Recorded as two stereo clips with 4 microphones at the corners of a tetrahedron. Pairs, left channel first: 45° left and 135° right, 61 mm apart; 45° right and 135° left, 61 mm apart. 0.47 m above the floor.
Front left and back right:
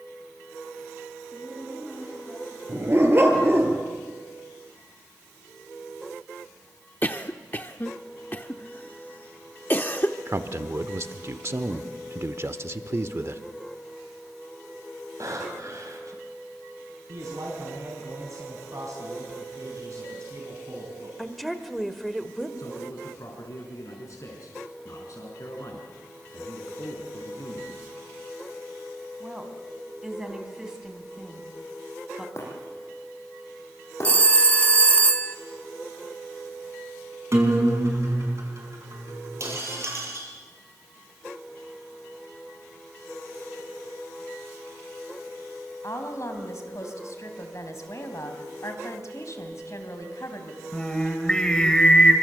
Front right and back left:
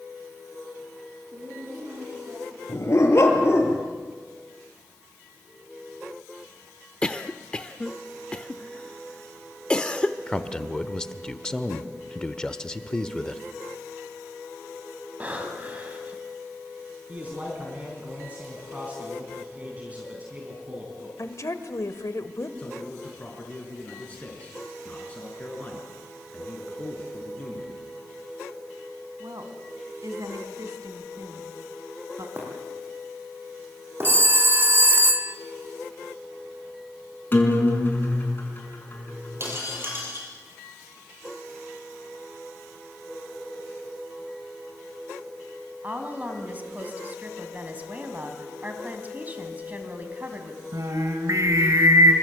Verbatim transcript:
Trumpeton Wood was the Duke's own, to do just as he pleased with it. He is like a man glancing across the open pages of a table full of books. I'm dreadfully afraid it will. So it was the property of the United States, not South Carolina, and he was holding for the Union. Well, is an existing thing, but... All along this coastal strip of Venezuela are plantations generally covered with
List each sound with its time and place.
1.3 s a woman speaking: 135° left, 6.5 m
2.7 s a dog barking: 85° right, 4.5 m
7.0 s a cough: 15° left, 0.8 m
10.3 s a man speaking: 120° right, 1.0 m
15.2 s breathing: 160° right, 4 m
17.1 s a man speaking: 160° right, 4 m
21.2 s a woman speaking: 45° right, 1.8 m
22.6 s a man speaking: 20° left, 5.5 m
29.2 s a woman speaking: 145° left, 3.5 m
32.4 s breaking glass: 85° left, 8 m
34.0 s a phone ringing: 105° left, 0.9 m
37.3 s a guitar: 100° right, 5 m
39.4 s breaking glass: 175° right, 7 m
45.8 s a woman speaking: 75° left, 3.5 m
50.7 s singing: 120° left, 3 m